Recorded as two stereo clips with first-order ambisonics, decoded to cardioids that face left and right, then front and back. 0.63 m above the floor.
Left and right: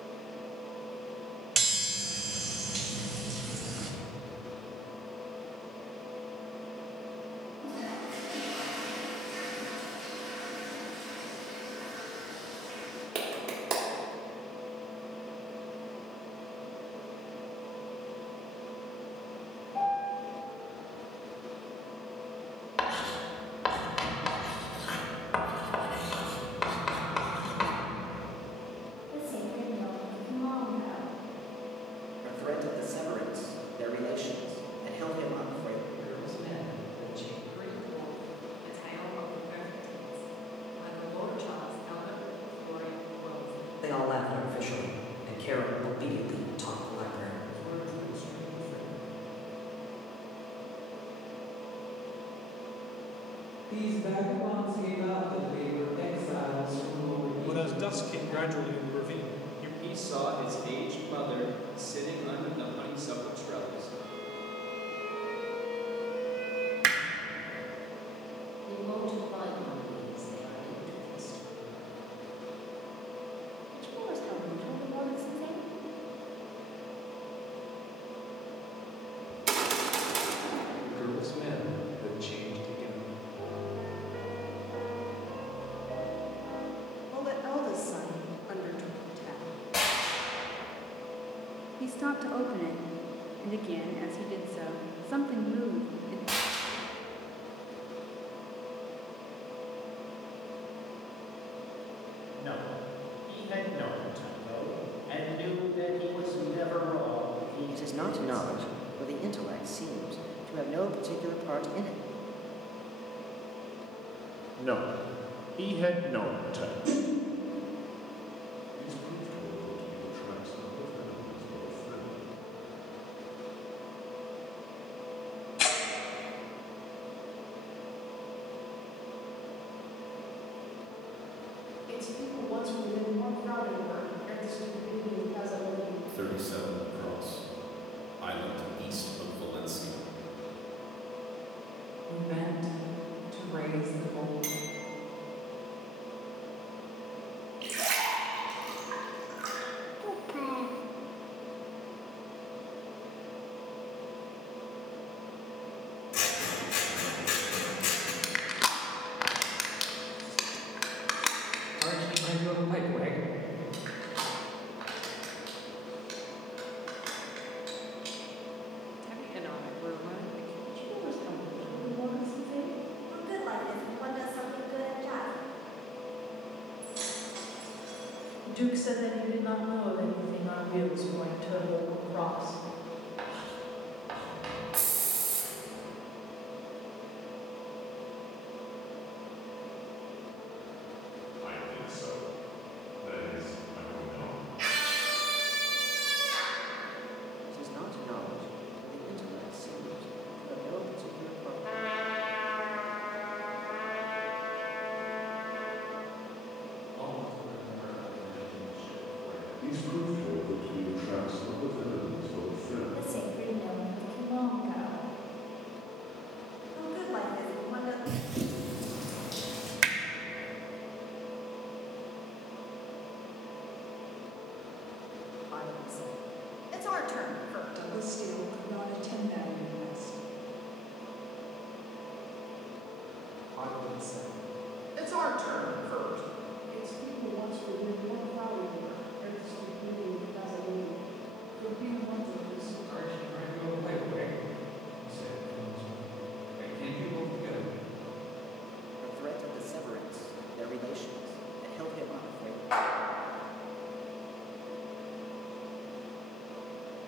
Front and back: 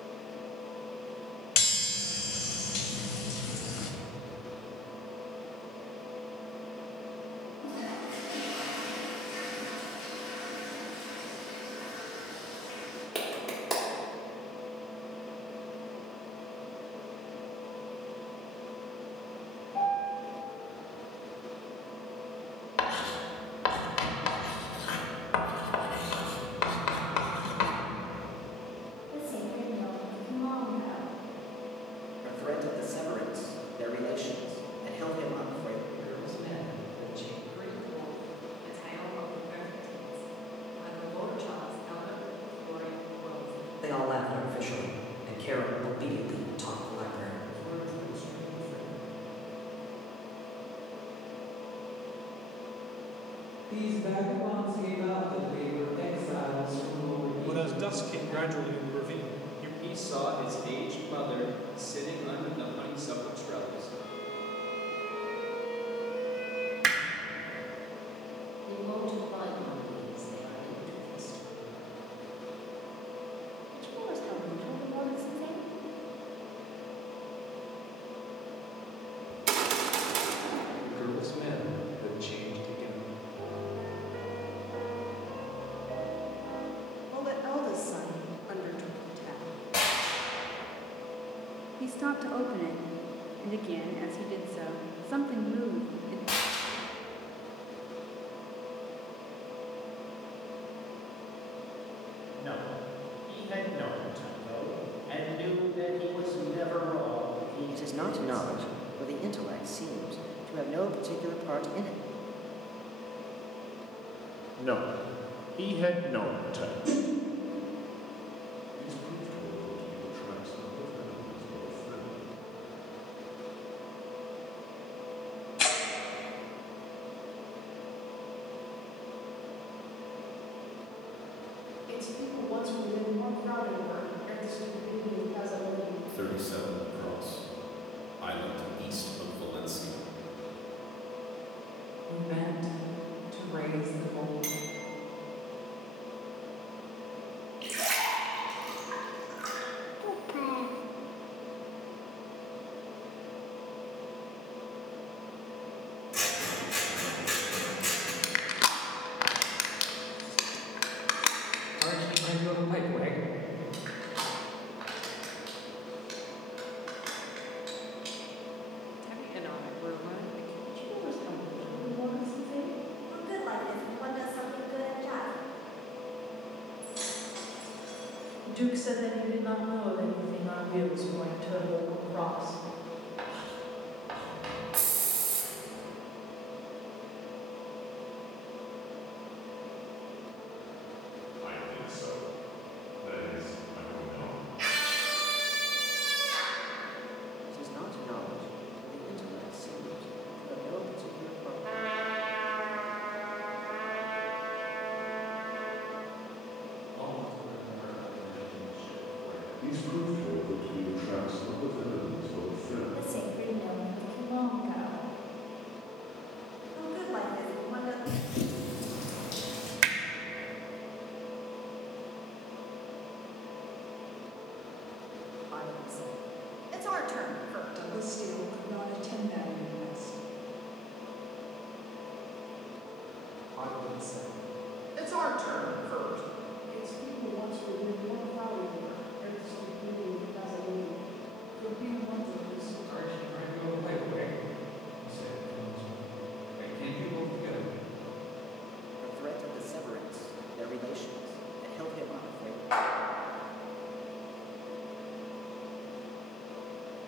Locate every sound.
1.6 s a chime: 25° right, 0.8 m
7.6 s a toilet flushing: 5° right, 2.0 m
13.2 s a clap: 85° right, 1.6 m
19.8 s a piano: 5° left, 2.5 m
22.8 s writing: 10° left, 0.9 m
29.1 s a woman speaking: 25° left, 1.9 m
32.2 s a man speaking: 70° right, 1.4 m
35.9 s a man speaking: 5° left, 2.5 m
37.4 s a woman speaking: 75° left, 2 m
43.8 s a man speaking: 45° left, 2.5 m
47.5 s a man speaking: 70° left, 1.9 m
53.7 s a woman speaking: 45° left, 2.5 m
57.5 s a man speaking: 120° left, 0.6 m
59.8 s a man speaking: 80° right, 1.6 m
64.0 s a violin: 40° right, 3 m
66.8 s hammering: 105° right, 1.1 m
68.7 s a woman speaking: 5° right, 2 m
73.7 s a woman speaking: 125° right, 1.4 m
79.3 s a gunshot: 140° right, 0.6 m
80.8 s a man speaking: 20° left, 1.3 m
83.4 s a piano: 110° right, 1.3 m
87.1 s a woman speaking: 30° left, 1.1 m
89.7 s a gunshot: 20° left, 2 m
91.8 s a woman speaking: 140° right, 0.6 m
96.3 s a gunshot: 15° right, 1.0 m
102.4 s a man speaking: 70° left, 1.8 m
107.7 s a man speaking: 120° right, 0.5 m
114.6 s a man speaking: 20° right, 0.5 m
116.8 s a whoosh: 90° right, 3 m
118.8 s a man speaking: 55° left, 1.4 m
125.6 s tearing paper: 45° left, 1.2 m
131.9 s a woman speaking: 10° left, 3 m
136.1 s a man speaking: 55° right, 1.7 m
142.1 s a woman speaking: 40° right, 3 m
144.4 s a clink: 95° right, 2.5 m
147.6 s a splash: 95° right, 2 m
150.0 s a child speaking: 5° left, 0.6 m
156.1 s scissors: 70° left, 1.2 m
158.2 s crushing: 15° left, 0.6 m
161.8 s a man speaking: 20° right, 1.6 m
163.7 s crushing: 105° right, 2.5 m
169.0 s a woman speaking: 20° right, 0.8 m
170.7 s a woman speaking: 50° right, 1.2 m
173.1 s a woman speaking: 55° right, 2 m
176.8 s keys jangling: 80° right, 1.8 m
178.4 s a woman speaking: 60° left, 2 m
183.2 s writing: 115° right, 2 m
184.7 s a hiss: 135° right, 1.4 m
191.4 s a man speaking: 10° left, 2.5 m
194.6 s a scream: 130° right, 2.5 m
197.5 s a man speaking: 70° right, 0.8 m
201.6 s a trumpet: 130° left, 0.7 m
206.9 s a man speaking: 40° right, 2.5 m
209.6 s a man speaking: 30° left, 1.2 m
212.9 s a woman speaking: 15° left, 1.5 m
216.8 s a woman speaking: 50° left, 2.5 m
218.1 s running footsteps: 55° right, 0.8 m; by 219.7 s 10° left, 2.5 m
219.8 s hammering: 140° right, 0.7 m
225.5 s a woman speaking: 115° left, 0.8 m
227.8 s a woman speaking: 90° right, 1.9 m
233.6 s a woman speaking: 105° right, 2 m
236.7 s a woman speaking: 70° right, 0.9 m
242.9 s a man speaking: 15° right, 2 m
249.0 s a man speaking: 100° right, 0.7 m
252.7 s a clap: 25° left, 3 m